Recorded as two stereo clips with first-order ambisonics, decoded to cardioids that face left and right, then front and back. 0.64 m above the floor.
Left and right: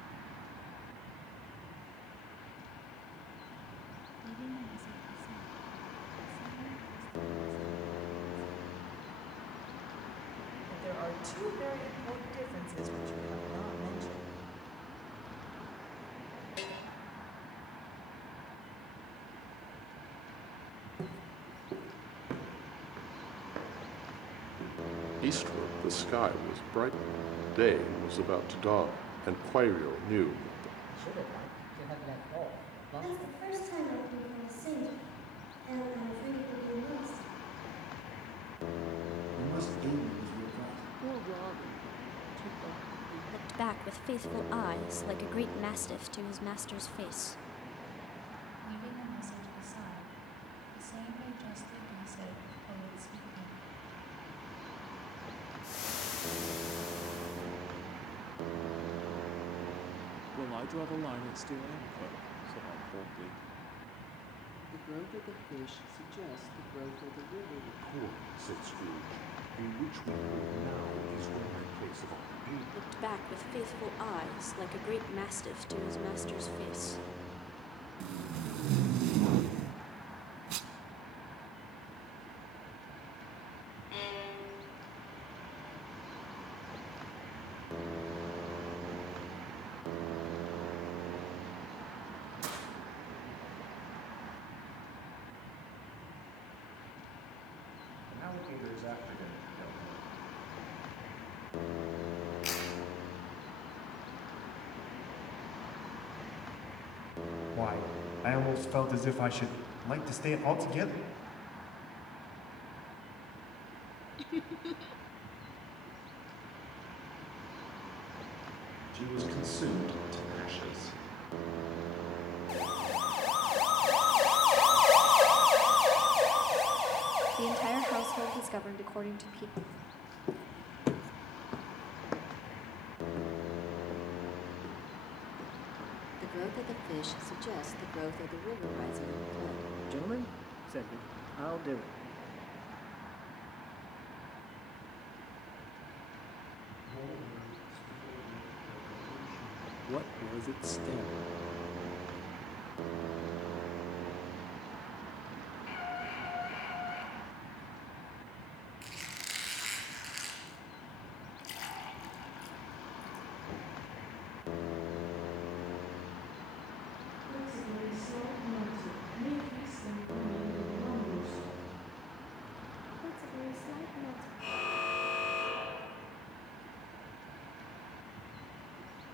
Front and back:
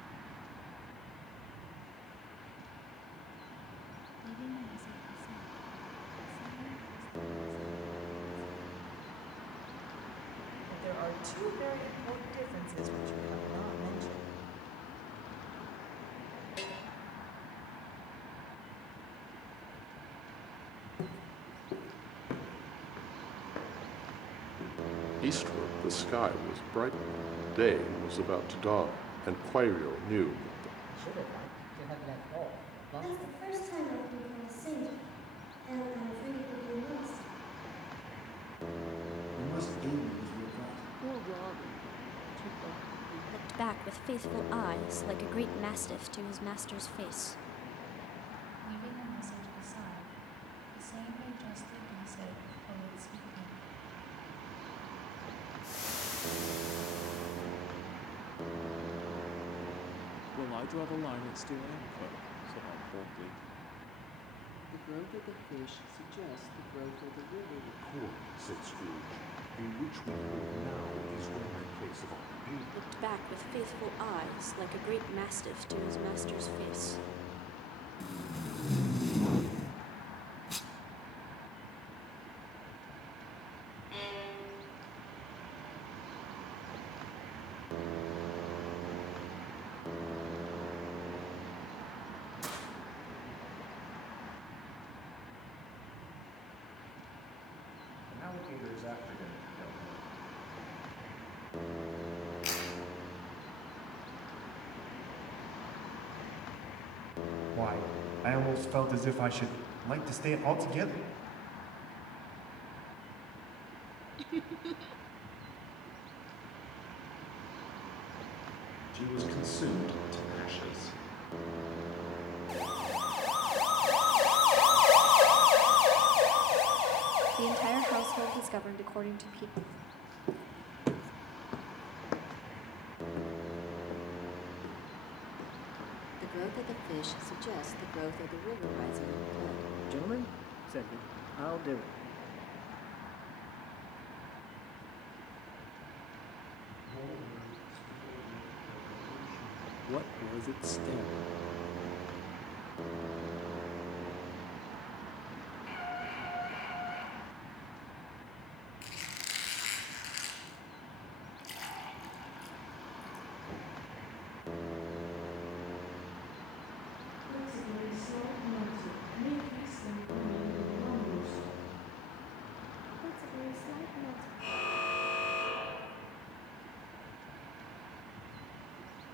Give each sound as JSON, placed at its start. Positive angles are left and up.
{"t": 4.2, "sound": "a woman speaking", "azimuth_deg": 20, "distance_m": 1.0}
{"t": 10.7, "sound": "a woman speaking", "azimuth_deg": -160, "distance_m": 3.5}
{"t": 16.6, "sound": "a bell", "azimuth_deg": 55, "distance_m": 8.0}
{"t": 21.0, "sound": "footsteps", "azimuth_deg": -20, "distance_m": 3.5}
{"t": 25.2, "sound": "a man speaking", "azimuth_deg": -115, "distance_m": 1.2}
{"t": 30.9, "sound": "a man speaking", "azimuth_deg": -125, "distance_m": 2.5}
{"t": 33.0, "sound": "a woman speaking", "azimuth_deg": -100, "distance_m": 9.5}
{"t": 39.4, "sound": "a man speaking", "azimuth_deg": -80, "distance_m": 10.0}
{"t": 41.0, "sound": "a woman speaking", "azimuth_deg": -115, "distance_m": 0.7}
{"t": 43.3, "sound": "a woman speaking", "azimuth_deg": 55, "distance_m": 0.7}
{"t": 48.6, "sound": "a woman speaking", "azimuth_deg": -135, "distance_m": 4.0}
{"t": 55.6, "sound": "frying", "azimuth_deg": 50, "distance_m": 7.0}
{"t": 60.4, "sound": "a woman speaking", "azimuth_deg": -25, "distance_m": 0.8}
{"t": 64.7, "sound": "a woman speaking", "azimuth_deg": 20, "distance_m": 1.3}
{"t": 67.8, "sound": "a man speaking", "azimuth_deg": -90, "distance_m": 1.6}
{"t": 72.7, "sound": "a woman speaking", "azimuth_deg": 160, "distance_m": 1.3}
{"t": 78.0, "sound": "tape being pulled", "azimuth_deg": -85, "distance_m": 0.9}
{"t": 83.9, "sound": "a violin", "azimuth_deg": 75, "distance_m": 3.5}
{"t": 92.4, "sound": "breaking glass", "azimuth_deg": -90, "distance_m": 8.0}
{"t": 98.1, "sound": "a man speaking", "azimuth_deg": -85, "distance_m": 3.5}
{"t": 102.4, "sound": "a camera shutter", "azimuth_deg": 30, "distance_m": 9.5}
{"t": 107.5, "sound": "a man speaking", "azimuth_deg": 135, "distance_m": 5.0}
{"t": 114.2, "sound": "laughter", "azimuth_deg": 145, "distance_m": 0.7}
{"t": 118.9, "sound": "a man speaking", "azimuth_deg": -35, "distance_m": 6.0}
{"t": 122.5, "sound": "a siren", "azimuth_deg": 80, "distance_m": 2.5}
{"t": 127.4, "sound": "a woman speaking", "azimuth_deg": -170, "distance_m": 1.4}
{"t": 129.6, "sound": "footsteps", "azimuth_deg": 165, "distance_m": 1.6}
{"t": 136.2, "sound": "a woman speaking", "azimuth_deg": 35, "distance_m": 1.4}
{"t": 139.9, "sound": "a man speaking", "azimuth_deg": -15, "distance_m": 0.6}
{"t": 146.8, "sound": "a man speaking", "azimuth_deg": 40, "distance_m": 7.5}
{"t": 149.8, "sound": "a man speaking", "azimuth_deg": 25, "distance_m": 1.1}
{"t": 155.7, "sound": "a scream", "azimuth_deg": 70, "distance_m": 7.5}
{"t": 158.8, "sound": "a squeak", "azimuth_deg": -10, "distance_m": 6.5}
{"t": 161.4, "sound": "a splash", "azimuth_deg": 65, "distance_m": 5.0}
{"t": 163.4, "sound": "knocking", "azimuth_deg": 80, "distance_m": 6.0}
{"t": 167.3, "sound": "a woman speaking", "azimuth_deg": -20, "distance_m": 8.0}
{"t": 173.0, "sound": "a woman speaking", "azimuth_deg": 30, "distance_m": 1.5}
{"t": 174.4, "sound": "a car horn", "azimuth_deg": 30, "distance_m": 7.0}